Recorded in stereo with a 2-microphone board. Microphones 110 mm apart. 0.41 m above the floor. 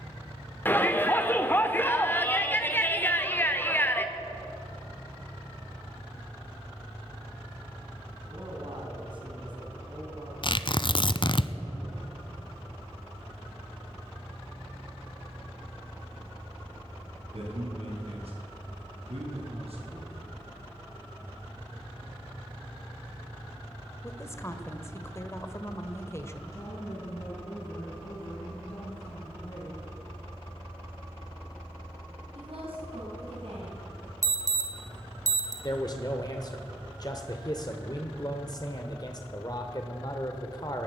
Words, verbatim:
Hustle, hustle! Uh, get it, get it, get it. You got it, you got it, you got it. There will be things we will possible. With this confidence, he cleared out from among the occasion. There was no answer, just the hiss of wind-blown sand against the rock and the mutter of the car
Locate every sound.
0.7 s a shout: 20° left (ahead or behind), 0.8 m
8.3 s a man speaking: 50° right (ahead or behind), 3.5 m
10.4 s tearing paper: 45° left (ahead or behind), 0.6 m
17.3 s a man speaking: 65° right (ahead or behind), 4.5 m
24.0 s a woman speaking: 25° left (ahead or behind), 1.3 m
26.5 s a woman speaking: 45° left (ahead or behind), 4.5 m
32.4 s a woman speaking: 60° right (ahead or behind), 4 m
34.2 s an alarm: 30° right (ahead or behind), 1.7 m
35.6 s a man speaking: 40° left (ahead or behind), 1.1 m